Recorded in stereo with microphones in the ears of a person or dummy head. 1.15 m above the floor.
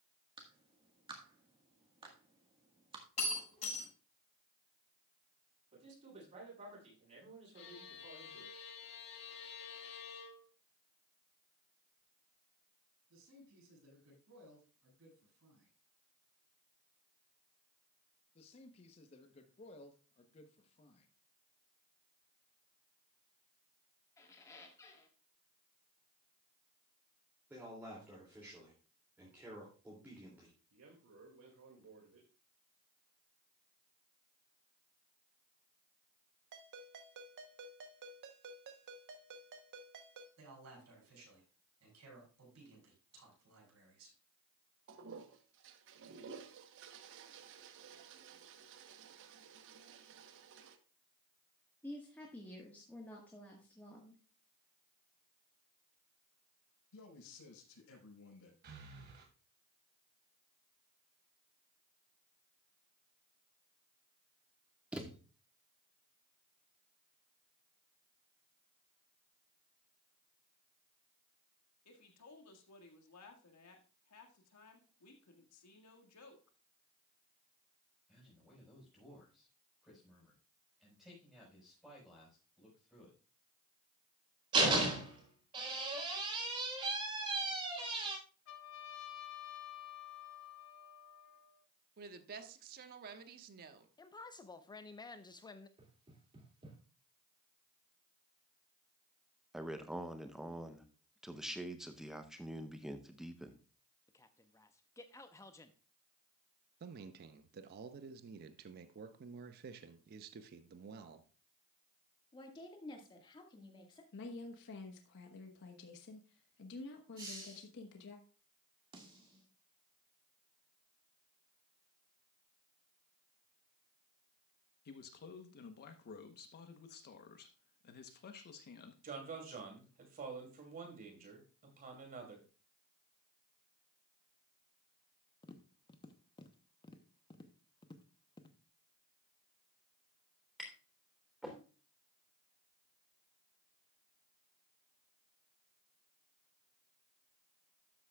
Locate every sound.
0.4 s a clap: 20° right (ahead or behind), 1.6 m
3.2 s breaking glass: 30° left (ahead or behind), 6 m
5.7 s a man speaking: 35° right (ahead or behind), 6.5 m
7.5 s a violin: 55° left (ahead or behind), 2.5 m
13.1 s a man speaking: 80° right, 7 m
18.4 s a man speaking: 30° left (ahead or behind), 1.0 m
24.2 s a squeak: 10° left (ahead or behind), 1.2 m
27.5 s a man speaking: 15° right (ahead or behind), 3 m
30.7 s a man speaking: 70° right (ahead or behind), 2 m
36.5 s a ringtone: 55° right (ahead or behind), 1.0 m
40.4 s a man speaking: 80° right, 7 m
44.9 s a toilet flushing: 70° right (ahead or behind), 1.0 m
51.8 s a woman speaking: 5° left (ahead or behind), 1.5 m
56.9 s a man speaking: 70° left (ahead or behind), 5 m
58.6 s breathing: 50° right (ahead or behind), 1.7 m
64.9 s a thud: 10° right (ahead or behind), 1.1 m
71.8 s a woman speaking: 85° left, 2 m
78.1 s a man speaking: centre (ahead or behind), 5.5 m
84.5 s a door slam: 30° right (ahead or behind), 4 m
88.5 s a trumpet: 85° left, 3 m
92.0 s a woman speaking: 50° right (ahead or behind), 1.2 m
94.0 s a woman speaking: 25° left (ahead or behind), 0.7 m
95.8 s knocking: 30° right (ahead or behind), 2.5 m
99.5 s a man speaking: centre (ahead or behind), 0.8 m
104.1 s a man speaking: 20° left (ahead or behind), 0.8 m
106.8 s a man speaking: 50° right (ahead or behind), 0.7 m
112.3 s a woman speaking: 20° left (ahead or behind), 2.0 m
114.1 s a woman speaking: 60° left (ahead or behind), 1.2 m
117.2 s a hiss: 20° right (ahead or behind), 4.5 m
118.9 s a snare drum: 20° right (ahead or behind), 1.6 m
124.8 s a man speaking: 55° left (ahead or behind), 1.1 m
129.0 s a man speaking: 35° right (ahead or behind), 2.5 m
135.4 s tapping: 20° left (ahead or behind), 0.9 m
140.6 s tapping: centre (ahead or behind), 3 m